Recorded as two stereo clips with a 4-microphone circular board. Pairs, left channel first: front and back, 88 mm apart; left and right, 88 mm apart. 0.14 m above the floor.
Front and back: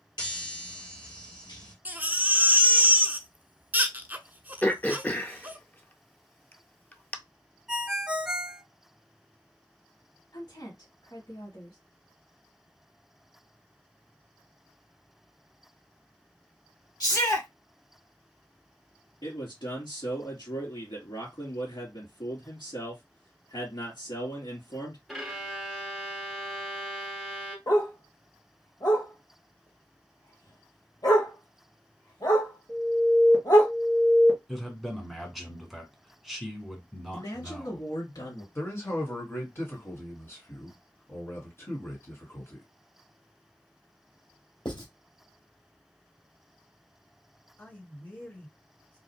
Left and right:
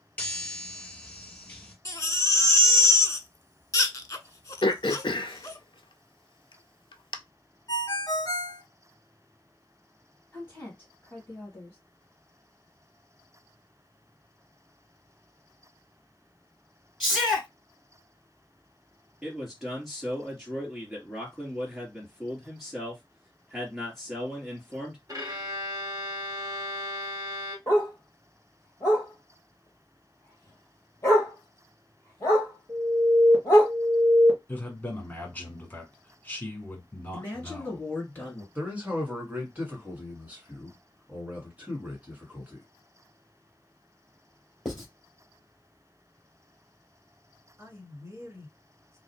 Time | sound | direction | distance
0.2 | a chime | 15° left | 1.2 m
1.9 | a baby crying | 120° left | 0.6 m
4.6 | throat clearing | 70° left | 0.6 m
7.7 | a ringtone | 100° left | 0.7 m
10.3 | a woman speaking | 20° left | 3 m
17.0 | a shout | 5° right | 2.5 m
19.2 | a man speaking | 5° right | 3 m
25.1 | a violin | 85° right | 1.2 m
27.7 | a dog barking | 30° left | 1.5 m
32.7 | an alarm | 35° left | 1.9 m
34.5 | a man speaking | 95° left | 1.1 m
37.1 | a man speaking | 20° left | 3 m
38.5 | a man speaking | 30° right | 1.6 m
44.6 | writing | 5° right | 1.9 m
47.6 | a man speaking | 60° right | 1.3 m